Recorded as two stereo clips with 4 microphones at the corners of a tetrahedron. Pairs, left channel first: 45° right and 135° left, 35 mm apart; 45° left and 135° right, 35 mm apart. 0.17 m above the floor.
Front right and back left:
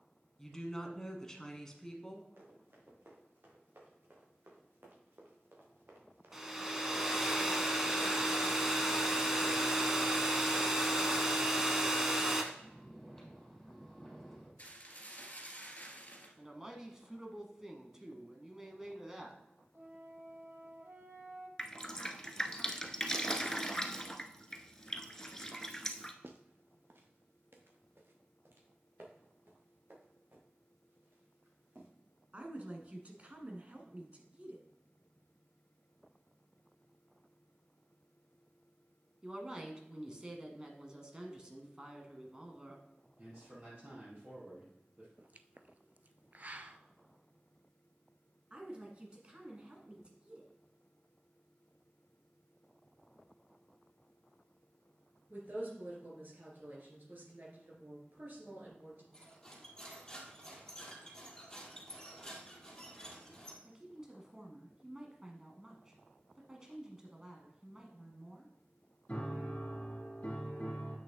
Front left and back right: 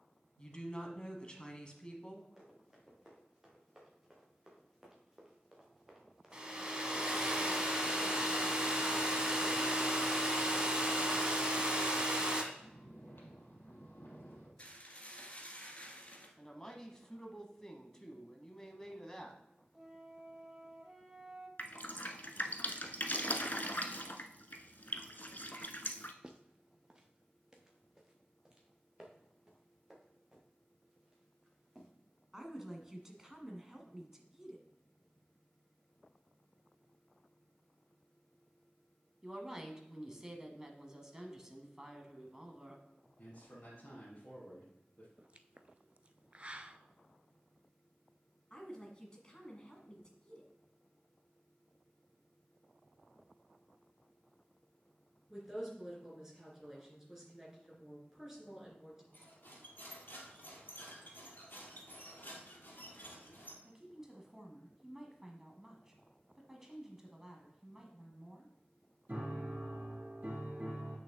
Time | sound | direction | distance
0.4 | a woman speaking | 20° left | 1.4 m
2.4 | running footsteps | 145° left | 4.5 m
6.3 | a hair dryer | 160° right | 1.3 m
12.5 | snoring | 35° left | 3.5 m
14.6 | dishes clattering | straight ahead | 1.7 m
16.4 | a man speaking | 90° left | 1.0 m
19.8 | a flute | 150° left | 1.1 m
21.6 | dripping | 30° left | 0.7 m
26.2 | footsteps | 160° left | 1.1 m
32.3 | a woman speaking | 155° left | 1.4 m
39.2 | a woman speaking | 170° left | 1.1 m
43.2 | a man speaking | 95° left | 3 m
45.2 | a pop | 175° left | 0.5 m
48.5 | a woman speaking | 100° left | 1.6 m
55.3 | a woman speaking | 150° left | 3 m
59.1 | cutlery clinking | 30° left | 2.5 m
63.6 | a woman speaking | 175° left | 1.2 m
69.1 | a piano | 100° right | 1.9 m